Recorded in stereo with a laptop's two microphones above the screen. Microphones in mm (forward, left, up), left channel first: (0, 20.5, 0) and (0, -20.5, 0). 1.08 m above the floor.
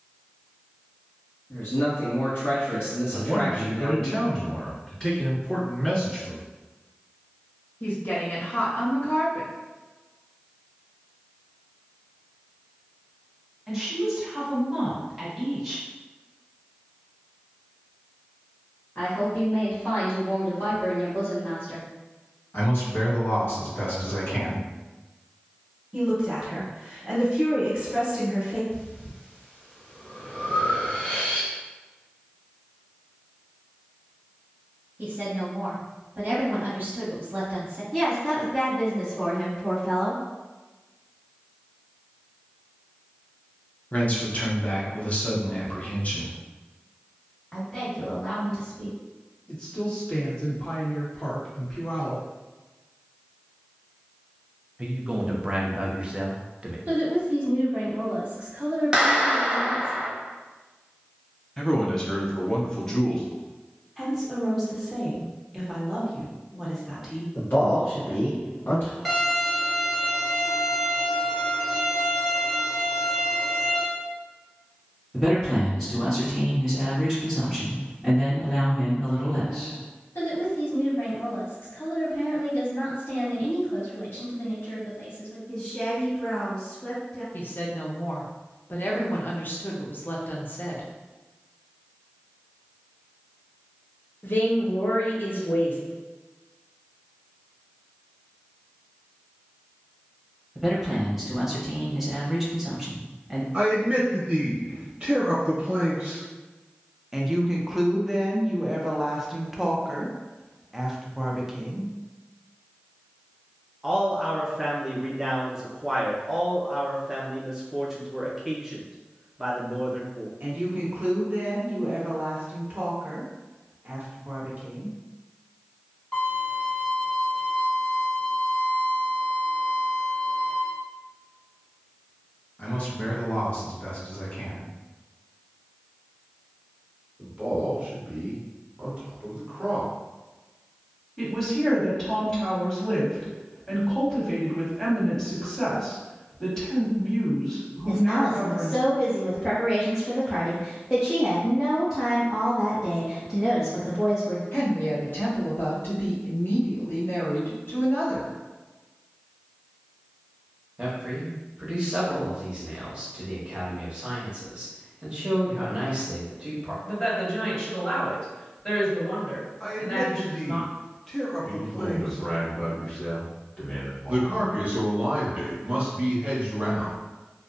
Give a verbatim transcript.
There's nothing more treacherous than this I wondered if you attraction could go to now. town tomorrow to take an important message for me. He's getting it hot on the carpet. And she was to have a month at each. I hope you made fine to warm the viper in your bosom, master. I must bear the loss as best as I can. He looked at her, and the fury expressed in her face. He said no more, but everyone understood what was left unsaid. Yes, that was bad business for him, poor fellow. Ransford turned back with a sudden apprehension. I beg you'll allow me to speak. It still stands in Pioneer Park in Puyallup. Are you going to brag about yourself to me? But with these new brain mollusks, color appears to be outside. Everyone has heard of your wonderful jewels. Hence arose the saying, if I love you, what is that to you? The ball should be on top. The better plan is to ascertain his average consumption and then allow him a little less. But with these new brain mollusks, color apparently does not stand in any close relation to the nature of the faces with. His shaggy brows swept down. He said no more, but everyone understood what was left unsaid. Vainglory is waste. The better plan is to ascertain his average consumption and. I admit the deed. Tear up the planks. And you conclude, then, you everlasting talker? Asked Barbicane. All our family renown is acquired. All our family misfortunes were occasioned by the Northern War. And you conclude, then, you everlasting talker? Asked Barbicane. I must bear the loss as best as I can. The ball should be on top of the crop. It was here that Tom Towers lived, and cultivated with eminent success the tenth muse who Miss now Allison governs... was so busy with preparations for the party that she had no time all that day to notice what the boys were... Henrietta Temple about to be immediately married to another. Jeffrey produced several of these nails to the Academy of Sciences, and showed how nicely the two parts... But that the giant should allow it. There is the wonder. I admit and that he should not... Tear up Are the you planks. Going to brag about yourself? Demanded Paul. The carcass or live bait must be hedged round.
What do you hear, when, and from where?
1.5 s a man speaking: 60° left (ahead or behind), 1.2 m
3.1 s a man speaking: 15° left (ahead or behind), 1.9 m
7.8 s a woman speaking: 60° left (ahead or behind), 1.0 m
13.7 s a woman speaking: 10° right (ahead or behind), 1.3 m
18.9 s a woman speaking: 55° left (ahead or behind), 1.1 m
22.5 s a man speaking: 60° left (ahead or behind), 1.4 m
25.9 s a woman speaking: 30° right (ahead or behind), 0.8 m
28.7 s breathing: 40° left (ahead or behind), 0.5 m
35.0 s a woman speaking: 50° right (ahead or behind), 0.9 m
37.9 s a woman speaking: 5° left (ahead or behind), 1.7 m
43.9 s a man speaking: 35° left (ahead or behind), 0.5 m
47.5 s a woman speaking: 15° left (ahead or behind), 1.8 m
49.5 s a woman speaking: 15° left (ahead or behind), 1.2 m
54.8 s a man speaking: 30° right (ahead or behind), 0.6 m
56.9 s a woman speaking: 35° right (ahead or behind), 0.9 m
58.9 s a clap: 20° right (ahead or behind), 0.7 m
61.6 s a man speaking: 15° left (ahead or behind), 0.5 m
64.0 s a woman speaking: 5° right (ahead or behind), 1.0 m
67.3 s a man speaking: 55° left (ahead or behind), 1.0 m
69.0 s a violin: centre (ahead or behind), 0.9 m
75.1 s a man speaking: 15° left (ahead or behind), 1.3 m
80.2 s a woman speaking: 65° left (ahead or behind), 0.8 m
85.5 s a woman speaking: 15° left (ahead or behind), 2.0 m
87.3 s a woman speaking: 50° left (ahead or behind), 0.7 m
94.2 s a woman speaking: 55° left (ahead or behind), 0.7 m
100.5 s a man speaking: 5° right (ahead or behind), 0.7 m
103.5 s a man speaking: 20° right (ahead or behind), 0.6 m
107.1 s a woman speaking: 10° right (ahead or behind), 0.5 m
113.8 s a man speaking: 10° right (ahead or behind), 0.6 m
120.4 s a woman speaking: 45° right (ahead or behind), 0.9 m
126.1 s a violin: 35° left (ahead or behind), 1.1 m
132.6 s a man speaking: 30° left (ahead or behind), 0.9 m
137.2 s a man speaking: 30° right (ahead or behind), 0.9 m
141.2 s a woman speaking: 10° left (ahead or behind), 1.6 m
147.9 s a woman speaking: 5° right (ahead or behind), 0.6 m
154.5 s a woman speaking: 55° left (ahead or behind), 1.5 m
160.8 s a man speaking: 30° right (ahead or behind), 0.9 m
166.8 s a woman speaking: 15° left (ahead or behind), 1.7 m
169.6 s a man speaking: 5° left (ahead or behind), 0.9 m
171.4 s a man speaking: 35° left (ahead or behind), 1.0 m
174.1 s a man speaking: 35° right (ahead or behind), 0.8 m